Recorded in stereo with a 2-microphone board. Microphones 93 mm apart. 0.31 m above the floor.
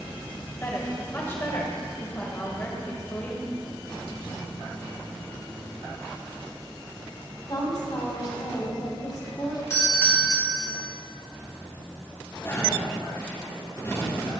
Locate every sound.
0.6 s a woman speaking: 25° left (ahead or behind), 1.2 m
7.5 s a woman speaking: 50° left (ahead or behind), 2.5 m
9.7 s a doorbell: 30° left (ahead or behind), 2.5 m
12.4 s breathing: 35° left (ahead or behind), 3 m